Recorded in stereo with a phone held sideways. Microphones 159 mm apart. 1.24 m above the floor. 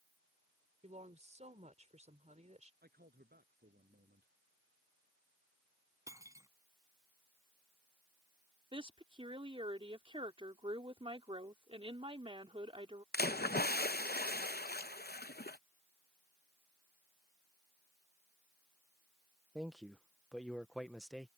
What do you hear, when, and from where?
0.8 s a woman speaking: 45° right (ahead or behind)
2.8 s a man speaking: 80° right
6.1 s cutlery clinking: 20° right (ahead or behind)
8.7 s a woman speaking: 35° right (ahead or behind)
13.1 s a splash: 75° left (ahead or behind)
19.6 s a man speaking: 5° left (ahead or behind)